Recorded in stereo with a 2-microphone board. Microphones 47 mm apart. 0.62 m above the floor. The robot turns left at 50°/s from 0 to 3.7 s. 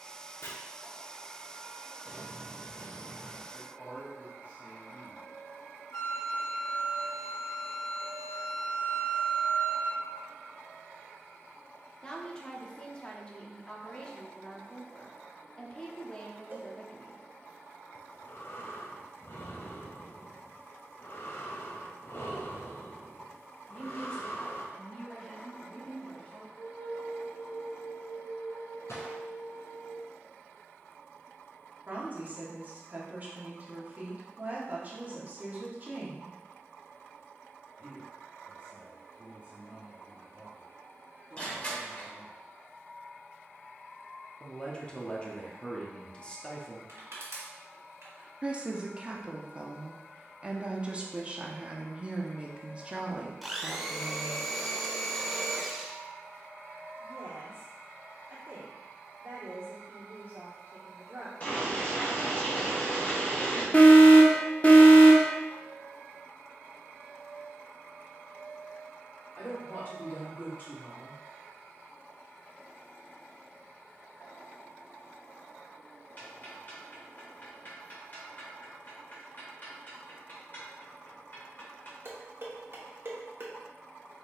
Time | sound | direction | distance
0.4 | chopping | 55° left (ahead or behind) | 1.0 m
2.0 | an explosion | 175° left | 1.7 m
3.5 | a man speaking | 20° left (ahead or behind) | 1.3 m
5.9 | a flute | 70° left (ahead or behind) | 1.9 m
12.0 | a woman speaking | 20° left (ahead or behind) | 0.8 m
16.5 | a cowbell | 45° right (ahead or behind) | 1.1 m
17.9 | breathing | 55° left (ahead or behind) | 0.6 m
23.7 | a woman speaking | 25° left (ahead or behind) | 1.2 m
26.6 | a flute | 50° left (ahead or behind) | 0.7 m
28.9 | a gunshot | 80° left | 1.6 m
31.9 | a woman speaking | 35° right (ahead or behind) | 1.3 m
37.8 | a man speaking | 25° right (ahead or behind) | 1.1 m
41.4 | crushing | 25° left (ahead or behind) | 1.3 m
44.4 | a man speaking | 20° left (ahead or behind) | 0.8 m
46.9 | crushing | 65° right (ahead or behind) | 1.4 m
48.4 | a woman speaking | 25° right (ahead or behind) | 0.6 m
53.4 | a blender | 5° right (ahead or behind) | 0.6 m
57.0 | a woman speaking | 45° right (ahead or behind) | 1.4 m
61.4 | boiling | 35° left (ahead or behind) | 1.6 m
63.7 | an alarm | 30° left (ahead or behind) | 0.9 m
69.4 | a woman speaking | 45° left (ahead or behind) | 2 m
76.2 | ticking | 40° left (ahead or behind) | 1.5 m
82.0 | dishes clattering | 55° right (ahead or behind) | 1.0 m